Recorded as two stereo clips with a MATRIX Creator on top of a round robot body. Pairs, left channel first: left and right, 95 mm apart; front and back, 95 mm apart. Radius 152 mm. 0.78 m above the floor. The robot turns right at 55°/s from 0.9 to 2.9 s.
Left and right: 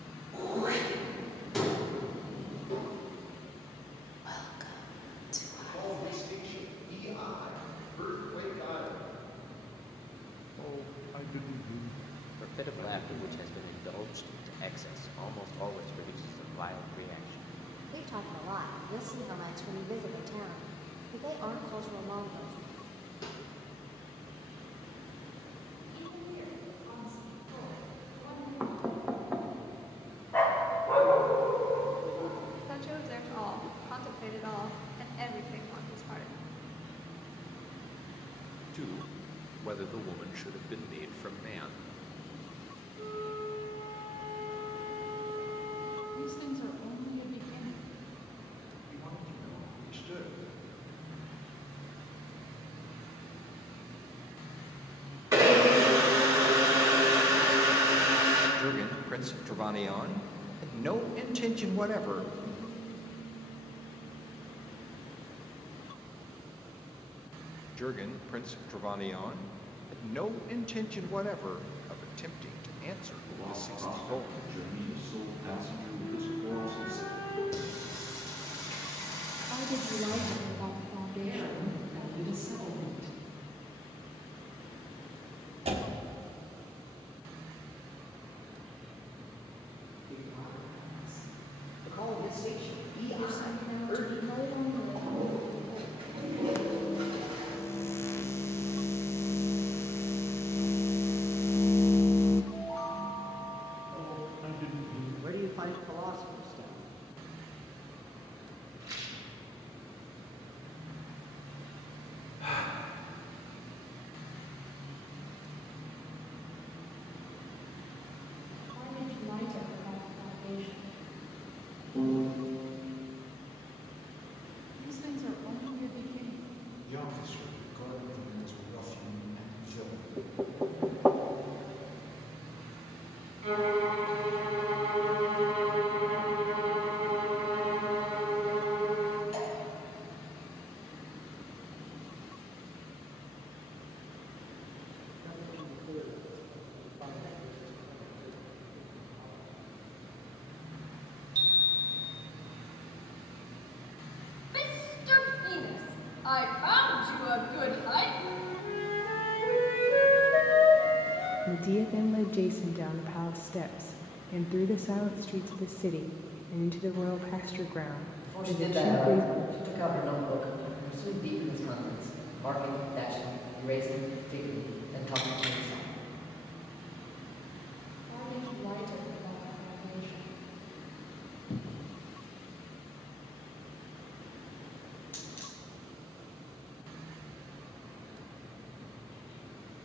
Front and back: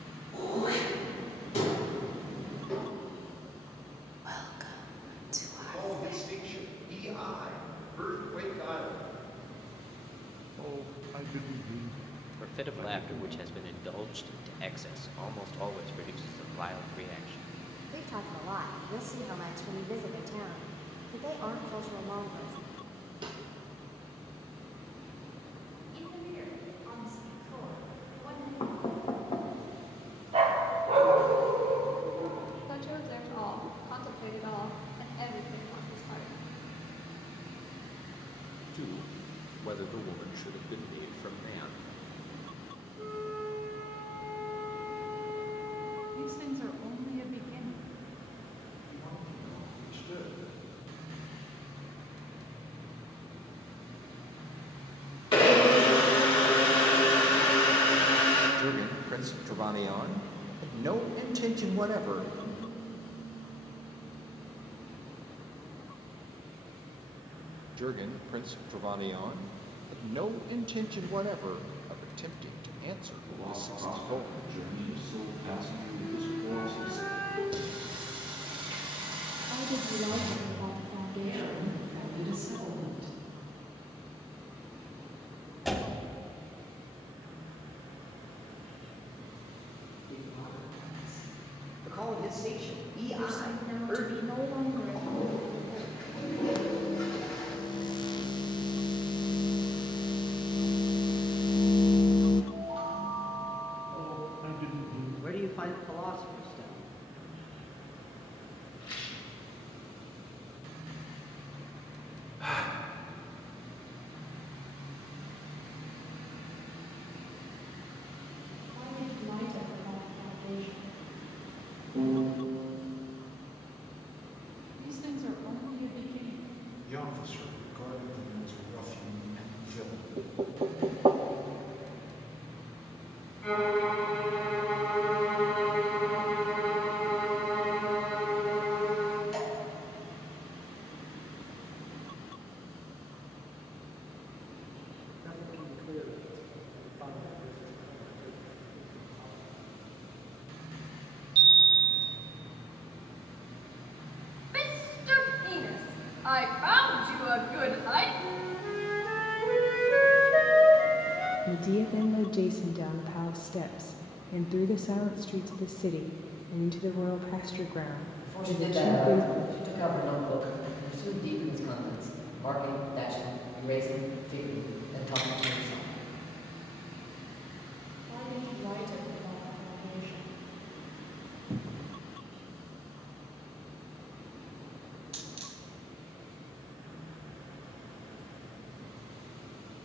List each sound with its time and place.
0.3 s throat clearing: 35° right, 3.5 m; by 1.7 s 15° left, 3.5 m
2.7 s dishes clattering: 80° left, 2.5 m; by 3.0 s 95° left, 2.5 m
4.2 s whispering: 130° left, 0.7 m
5.6 s a man speaking: 100° left, 3.5 m
10.6 s a man speaking: 130° left, 0.7 m
12.4 s a man speaking: 85° left, 0.7 m
17.9 s a woman speaking: 125° right, 1.0 m
23.2 s a snare drum: 145° left, 0.9 m
25.9 s a woman speaking: 90° left, 4.5 m
28.6 s knocking: 5° right, 1.0 m
30.3 s a dog barking: 160° left, 0.8 m
32.7 s a woman speaking: 10° left, 1.3 m
38.7 s a man speaking: 5° left, 0.8 m
43.0 s a flute: 125° right, 1.8 m
46.1 s a woman speaking: 115° left, 1.5 m
48.9 s a man speaking: 10° left, 3 m
55.3 s a blender: 30° right, 2.0 m
58.6 s a man speaking: 170° right, 1.0 m
62.4 s a guitar: 40° right, 1.8 m
67.8 s a man speaking: 170° left, 0.7 m
73.3 s a man speaking: 155° right, 3 m
76.0 s a flute: 65° left, 2.0 m
77.5 s singing: 145° left, 1.6 m
79.3 s a woman speaking: 165° right, 1.8 m
81.2 s a woman speaking: 155° right, 2.5 m
85.7 s a door slam: 90° right, 1.2 m
90.1 s a woman speaking: 15° left, 4 m
91.8 s a man speaking: 95° left, 1.2 m
93.2 s a woman speaking: 95° left, 2.0 m
95.0 s a toilet flushing: 55° right, 1.2 m
96.5 s a microwave: 30° left, 0.6 m
102.5 s a chime: 160° left, 1.1 m
103.9 s a man speaking: 170° right, 1.4 m
105.2 s a man speaking: 70° right, 1.3 m
108.8 s a rattle: 40° right, 1.7 m
112.4 s a gasp: 85° left, 0.9 m
118.6 s a woman speaking: 170° right, 3.5 m
122.0 s a piano: 170° left, 2.5 m
124.8 s a woman speaking: 145° right, 2 m
126.9 s a man speaking: 75° left, 2.5 m
130.2 s knocking: 165° right, 0.6 m
133.4 s a violin: 75° right, 1.5 m
139.3 s dripping: 85° left, 3.5 m
145.2 s a man speaking: 115° right, 1.3 m
151.3 s a chime: 140° right, 1.2 m
154.5 s a shout: 110° left, 1.4 m
158.2 s a flute: 95° left, 1.5 m
161.5 s a woman speaking: 25° left, 0.6 m
168.2 s a man speaking: 20° left, 3.5 m
175.2 s crushing: 170° right, 3 m
177.9 s a woman speaking: 130° left, 3.5 m
181.5 s a cupboard door: 120° left, 0.6 m
185.1 s a dropped coin: 160° left, 0.8 m